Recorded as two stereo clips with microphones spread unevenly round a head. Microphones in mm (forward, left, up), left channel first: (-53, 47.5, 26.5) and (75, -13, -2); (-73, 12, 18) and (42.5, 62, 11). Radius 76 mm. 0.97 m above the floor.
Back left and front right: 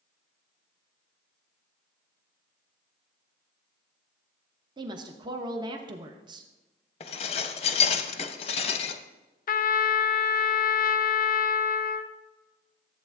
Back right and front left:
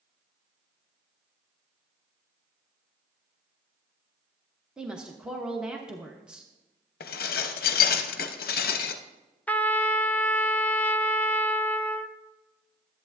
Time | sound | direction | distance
4.8 | a woman speaking | 55° right | 0.7 m
7.0 | dishes clattering | 150° right | 0.5 m
9.5 | a trumpet | 125° left | 0.5 m